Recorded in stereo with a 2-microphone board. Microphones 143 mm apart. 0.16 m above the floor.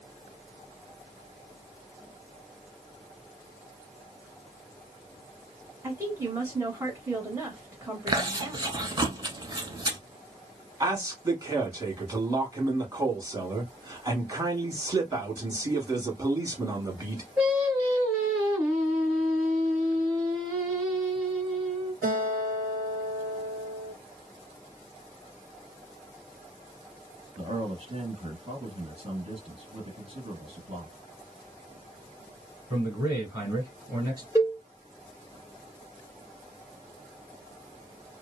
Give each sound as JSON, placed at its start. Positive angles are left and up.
{"t": 5.8, "sound": "a woman speaking", "side_deg": -15, "distance_m": 1.1}
{"t": 8.1, "sound": "chewing", "side_deg": -30, "distance_m": 0.8}
{"t": 10.8, "sound": "a man speaking", "side_deg": -25, "distance_m": 1.3}
{"t": 17.4, "sound": "singing", "side_deg": -15, "distance_m": 1.9}
{"t": 22.0, "sound": "a guitar", "side_deg": -70, "distance_m": 0.8}
{"t": 27.4, "sound": "a man speaking", "side_deg": -40, "distance_m": 1.5}
{"t": 32.7, "sound": "a man speaking", "side_deg": -20, "distance_m": 1.7}
{"t": 34.4, "sound": "a cowbell", "side_deg": -20, "distance_m": 1.4}